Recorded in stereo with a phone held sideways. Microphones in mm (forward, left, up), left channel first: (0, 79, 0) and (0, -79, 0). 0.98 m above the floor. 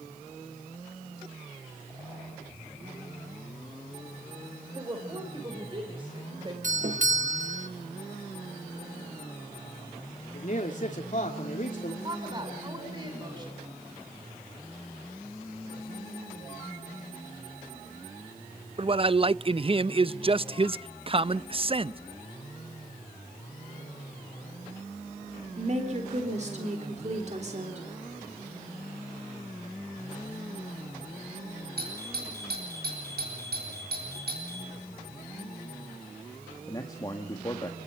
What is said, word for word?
Nearly six o'clock when they reach the... Talk about it. How would it be? But what I like in him is just his common sense. Make your goodness to me complete, I said. The next morning before breakfast.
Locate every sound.
4.7 s a woman speaking: 30° right (ahead or behind), 4 m
6.6 s a doorbell: 50° right (ahead or behind), 1.6 m
10.3 s a man speaking: 55° left (ahead or behind), 2 m
12.0 s a woman speaking: 30° right (ahead or behind), 8.5 m
18.8 s a man speaking: 35° right (ahead or behind), 0.5 m
25.6 s a woman speaking: 45° right (ahead or behind), 3.5 m
31.8 s a doorbell: 80° right, 9.5 m
36.7 s a man speaking: 25° left (ahead or behind), 2.0 m